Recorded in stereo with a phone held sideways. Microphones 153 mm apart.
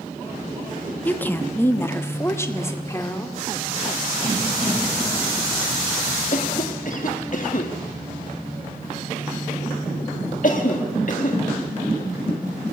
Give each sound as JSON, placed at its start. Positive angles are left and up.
{"t": 1.1, "sound": "a woman speaking", "side_deg": 10, "distance_m": 1.0}
{"t": 6.3, "sound": "a cough", "side_deg": 55, "distance_m": 1.8}